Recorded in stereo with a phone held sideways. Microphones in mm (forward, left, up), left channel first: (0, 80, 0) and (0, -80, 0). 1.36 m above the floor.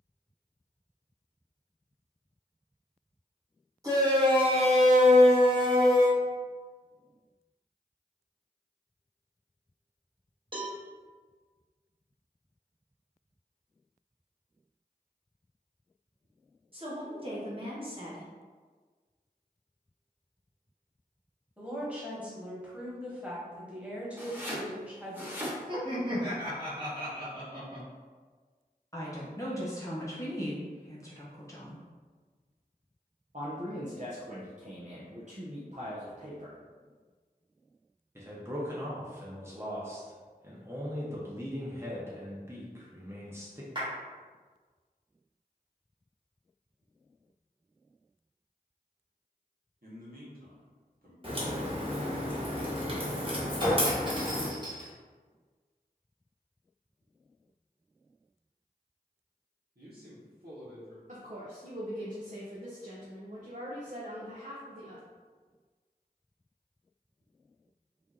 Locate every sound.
3.8 s a shout: 20° right (ahead or behind), 1.1 m
10.5 s a cowbell: 35° right (ahead or behind), 0.7 m
16.7 s a woman speaking: 35° right (ahead or behind), 1.2 m
21.6 s a woman speaking: 10° right (ahead or behind), 1.1 m
24.2 s chopping: 10° right (ahead or behind), 0.9 m
25.7 s laughter: 30° right (ahead or behind), 1.2 m
28.9 s a woman speaking: 20° left (ahead or behind), 1.1 m
33.3 s a man speaking: 50° right (ahead or behind), 0.5 m
38.1 s a man speaking: 15° right (ahead or behind), 0.6 m
43.8 s a clap: 30° right (ahead or behind), 1.4 m
49.8 s a man speaking: 65° right (ahead or behind), 1.1 m
51.2 s a crack: 35° right (ahead or behind), 1.0 m
53.5 s a clink: 30° right (ahead or behind), 1.4 m
59.8 s a man speaking: 80° right, 0.9 m
61.1 s a woman speaking: 50° right (ahead or behind), 0.6 m